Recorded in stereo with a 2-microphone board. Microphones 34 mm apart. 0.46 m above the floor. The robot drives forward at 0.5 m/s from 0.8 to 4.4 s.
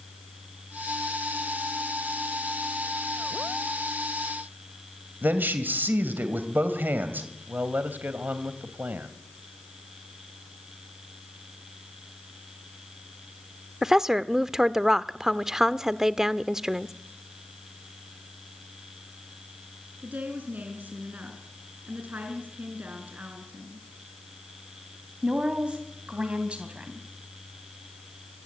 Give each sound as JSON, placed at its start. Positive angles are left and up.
{"t": 5.2, "sound": "a man speaking", "side_deg": -65, "distance_m": 2.5}
{"t": 7.5, "sound": "a man speaking", "side_deg": -60, "distance_m": 2.5}
{"t": 13.8, "sound": "a woman speaking", "side_deg": -10, "distance_m": 0.9}
{"t": 20.0, "sound": "a woman speaking", "side_deg": -55, "distance_m": 5.0}
{"t": 25.2, "sound": "a woman speaking", "side_deg": -35, "distance_m": 3.0}